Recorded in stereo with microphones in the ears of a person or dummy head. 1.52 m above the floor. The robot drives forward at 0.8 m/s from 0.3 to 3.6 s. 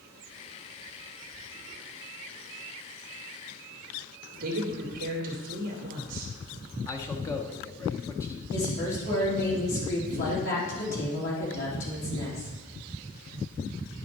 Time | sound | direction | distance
4.4 | a woman speaking | 50° right (ahead or behind) | 2.5 m
6.9 | a man speaking | 15° left (ahead or behind) | 0.9 m
8.5 | a woman speaking | 55° left (ahead or behind) | 3 m